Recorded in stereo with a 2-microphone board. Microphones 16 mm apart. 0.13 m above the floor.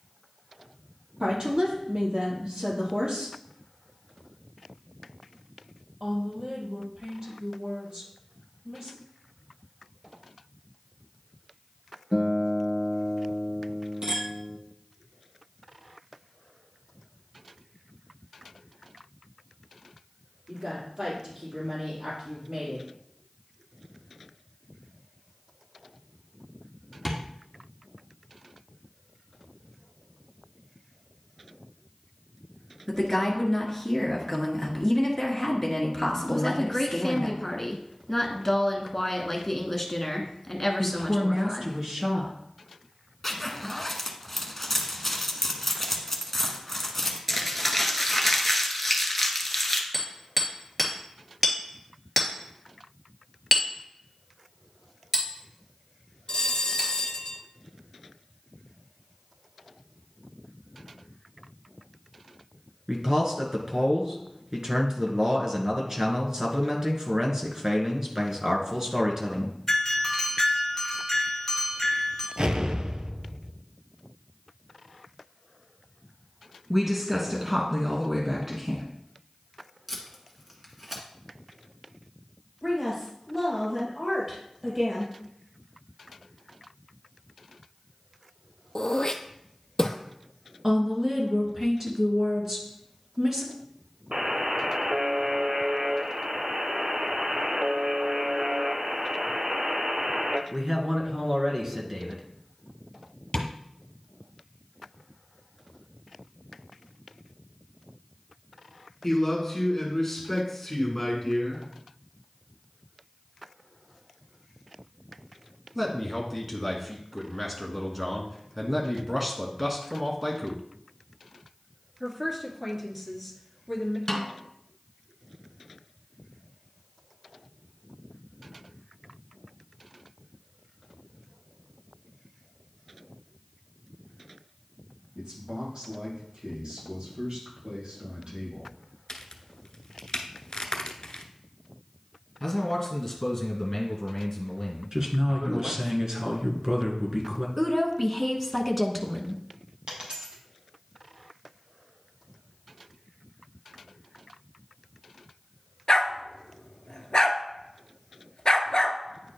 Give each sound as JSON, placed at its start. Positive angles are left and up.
{"t": 1.2, "sound": "a woman speaking", "side_deg": -70, "distance_m": 3.5}
{"t": 6.0, "sound": "a woman speaking", "side_deg": -40, "distance_m": 3.5}
{"t": 12.1, "sound": "a guitar", "side_deg": -55, "distance_m": 1.9}
{"t": 14.0, "sound": "a clink", "side_deg": -60, "distance_m": 2.5}
{"t": 20.5, "sound": "a woman speaking", "side_deg": -50, "distance_m": 3.5}
{"t": 27.1, "sound": "tapping", "side_deg": -20, "distance_m": 1.6}
{"t": 32.9, "sound": "a woman speaking", "side_deg": 15, "distance_m": 1.8}
{"t": 36.3, "sound": "a woman speaking", "side_deg": 15, "distance_m": 1.1}
{"t": 40.8, "sound": "a woman speaking", "side_deg": -45, "distance_m": 2.0}
{"t": 43.2, "sound": "a zipper", "side_deg": 5, "distance_m": 1.1}
{"t": 47.3, "sound": "crumpling", "side_deg": 5, "distance_m": 1.1}
{"t": 49.9, "sound": "hammering", "side_deg": -5, "distance_m": 2.5}
{"t": 56.3, "sound": "a bell", "side_deg": 55, "distance_m": 1.2}
{"t": 62.9, "sound": "a man speaking", "side_deg": -40, "distance_m": 1.5}
{"t": 69.7, "sound": "a doorbell", "side_deg": 15, "distance_m": 1.6}
{"t": 72.4, "sound": "an explosion", "side_deg": -65, "distance_m": 0.6}
{"t": 76.7, "sound": "a woman speaking", "side_deg": -15, "distance_m": 1.2}
{"t": 79.9, "sound": "tape being pulled", "side_deg": -15, "distance_m": 1.8}
{"t": 82.6, "sound": "a woman speaking", "side_deg": -20, "distance_m": 2.5}
{"t": 88.8, "sound": "throat clearing", "side_deg": 50, "distance_m": 0.6}
{"t": 90.6, "sound": "a woman speaking", "side_deg": -25, "distance_m": 1.9}
{"t": 94.1, "sound": "a buzzer", "side_deg": -85, "distance_m": 0.6}
{"t": 100.5, "sound": "a man speaking", "side_deg": -30, "distance_m": 1.5}
{"t": 103.3, "sound": "tapping", "side_deg": 65, "distance_m": 1.1}
{"t": 109.0, "sound": "a man speaking", "side_deg": 20, "distance_m": 1.5}
{"t": 115.8, "sound": "a man speaking", "side_deg": -10, "distance_m": 1.2}
{"t": 122.0, "sound": "a woman speaking", "side_deg": -15, "distance_m": 1.9}
{"t": 124.1, "sound": "a snare drum", "side_deg": 25, "distance_m": 1.7}
{"t": 135.2, "sound": "a man speaking", "side_deg": -70, "distance_m": 4.0}
{"t": 139.1, "sound": "a crack", "side_deg": 50, "distance_m": 0.8}
{"t": 142.4, "sound": "a man speaking", "side_deg": 30, "distance_m": 1.7}
{"t": 144.9, "sound": "a man speaking", "side_deg": -40, "distance_m": 1.4}
{"t": 147.6, "sound": "a woman speaking", "side_deg": -5, "distance_m": 1.0}
{"t": 149.9, "sound": "a dropped coin", "side_deg": -70, "distance_m": 3.0}
{"t": 155.9, "sound": "a dog barking", "side_deg": 50, "distance_m": 0.7}